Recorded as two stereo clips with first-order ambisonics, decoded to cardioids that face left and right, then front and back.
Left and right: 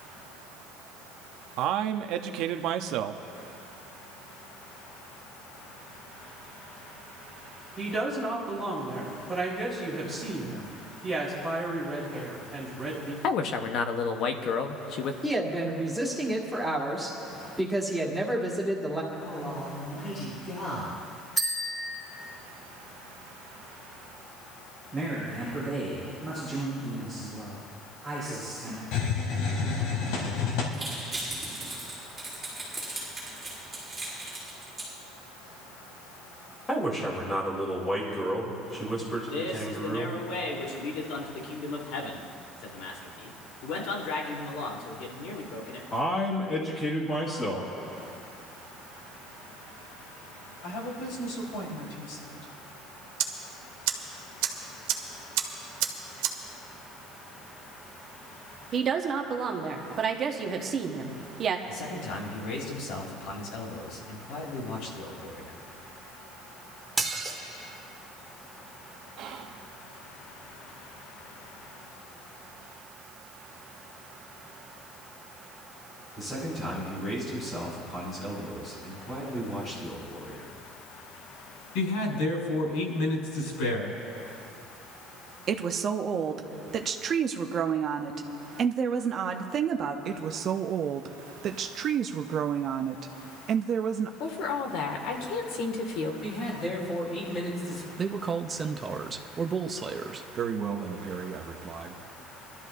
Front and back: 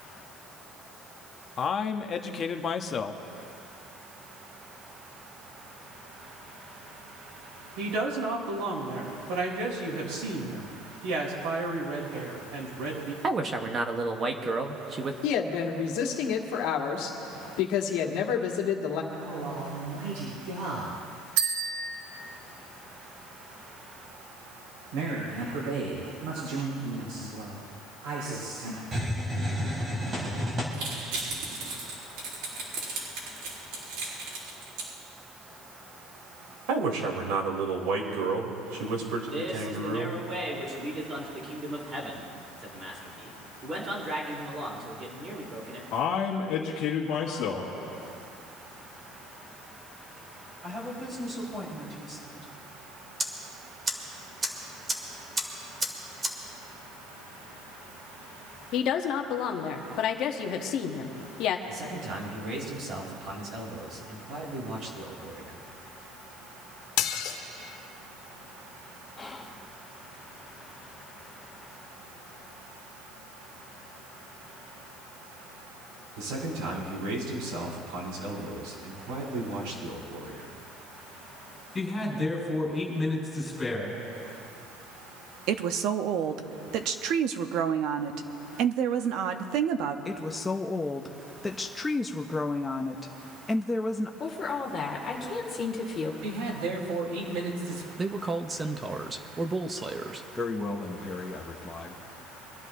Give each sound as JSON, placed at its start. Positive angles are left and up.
{"t": 1.6, "sound": "a man speaking", "azimuth_deg": -60, "distance_m": 0.8}
{"t": 7.8, "sound": "a woman speaking", "azimuth_deg": 180, "distance_m": 4.0}
{"t": 13.2, "sound": "a man speaking", "azimuth_deg": 115, "distance_m": 1.1}
{"t": 15.2, "sound": "a woman speaking", "azimuth_deg": 0, "distance_m": 1.8}
{"t": 19.1, "sound": "a man speaking", "azimuth_deg": 155, "distance_m": 4.0}
{"t": 21.4, "sound": "a bell", "azimuth_deg": 180, "distance_m": 4.5}
{"t": 24.9, "sound": "a man speaking", "azimuth_deg": 175, "distance_m": 4.5}
{"t": 28.9, "sound": "a hiss", "azimuth_deg": 110, "distance_m": 2.5}
{"t": 30.7, "sound": "crushing", "azimuth_deg": -170, "distance_m": 6.0}
{"t": 36.7, "sound": "a man speaking", "azimuth_deg": 170, "distance_m": 3.0}
{"t": 39.3, "sound": "a man speaking", "azimuth_deg": 115, "distance_m": 3.5}
{"t": 45.9, "sound": "a man speaking", "azimuth_deg": 20, "distance_m": 1.7}
{"t": 50.6, "sound": "a woman speaking", "azimuth_deg": 105, "distance_m": 4.5}
{"t": 53.2, "sound": "ticking", "azimuth_deg": -100, "distance_m": 1.3}
{"t": 58.7, "sound": "a woman speaking", "azimuth_deg": -35, "distance_m": 1.3}
{"t": 61.7, "sound": "a man speaking", "azimuth_deg": 125, "distance_m": 3.5}
{"t": 67.0, "sound": "dishes clattering", "azimuth_deg": -10, "distance_m": 1.3}
{"t": 69.2, "sound": "whispering", "azimuth_deg": -75, "distance_m": 1.6}
{"t": 76.2, "sound": "a man speaking", "azimuth_deg": 160, "distance_m": 5.5}
{"t": 81.8, "sound": "a man speaking", "azimuth_deg": 75, "distance_m": 6.5}
{"t": 85.5, "sound": "a woman speaking", "azimuth_deg": -145, "distance_m": 0.9}
{"t": 90.0, "sound": "a woman speaking", "azimuth_deg": -70, "distance_m": 0.5}
{"t": 94.2, "sound": "a woman speaking", "azimuth_deg": 65, "distance_m": 2.0}
{"t": 96.2, "sound": "a man speaking", "azimuth_deg": 155, "distance_m": 4.0}
{"t": 98.0, "sound": "a man speaking", "azimuth_deg": -125, "distance_m": 0.6}
{"t": 100.3, "sound": "a man speaking", "azimuth_deg": -70, "distance_m": 1.1}